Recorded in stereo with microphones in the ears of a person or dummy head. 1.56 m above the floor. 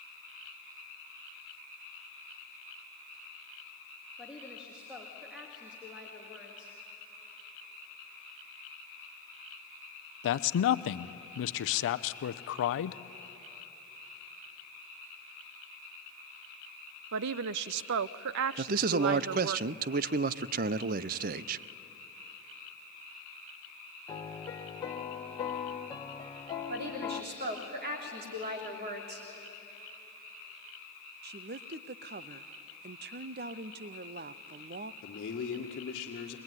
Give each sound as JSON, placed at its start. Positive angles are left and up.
{"t": 4.2, "sound": "a woman speaking", "side_deg": 0, "distance_m": 2.5}
{"t": 10.2, "sound": "a man speaking", "side_deg": 75, "distance_m": 0.7}
{"t": 17.1, "sound": "a woman speaking", "side_deg": -65, "distance_m": 0.6}
{"t": 18.6, "sound": "a man speaking", "side_deg": -45, "distance_m": 0.6}
{"t": 24.1, "sound": "a piano", "side_deg": 25, "distance_m": 1.5}
{"t": 26.7, "sound": "a woman speaking", "side_deg": -40, "distance_m": 3.0}
{"t": 31.2, "sound": "a woman speaking", "side_deg": -40, "distance_m": 0.5}
{"t": 35.0, "sound": "a man speaking", "side_deg": 55, "distance_m": 1.8}